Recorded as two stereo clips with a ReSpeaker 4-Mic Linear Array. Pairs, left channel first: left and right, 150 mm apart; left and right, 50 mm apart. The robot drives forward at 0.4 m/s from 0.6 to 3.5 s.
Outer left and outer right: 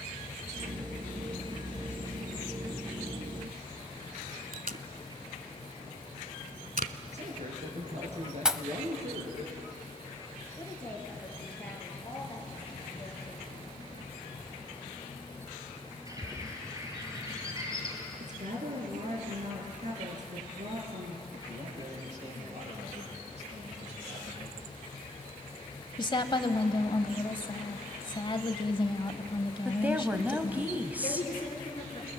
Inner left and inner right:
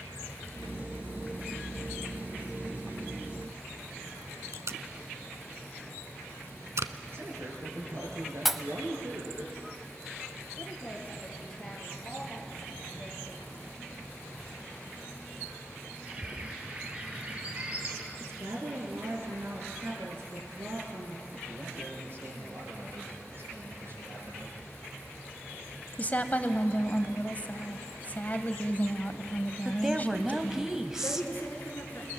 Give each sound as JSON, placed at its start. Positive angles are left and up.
{"t": 4.5, "sound": "tape being pulled", "side_deg": -70, "distance_m": 0.7}
{"t": 7.1, "sound": "a man speaking", "side_deg": -55, "distance_m": 5.0}
{"t": 8.4, "sound": "a pop", "side_deg": -5, "distance_m": 0.7}
{"t": 10.6, "sound": "a woman speaking", "side_deg": 10, "distance_m": 4.5}
{"t": 16.1, "sound": "a bird", "side_deg": -25, "distance_m": 3.5}
{"t": 18.2, "sound": "a woman speaking", "side_deg": -60, "distance_m": 3.5}
{"t": 21.5, "sound": "a man speaking", "side_deg": -55, "distance_m": 7.5}
{"t": 26.0, "sound": "a woman speaking", "side_deg": 30, "distance_m": 1.1}
{"t": 29.6, "sound": "a woman speaking", "side_deg": -10, "distance_m": 1.2}
{"t": 31.0, "sound": "a woman speaking", "side_deg": 35, "distance_m": 3.5}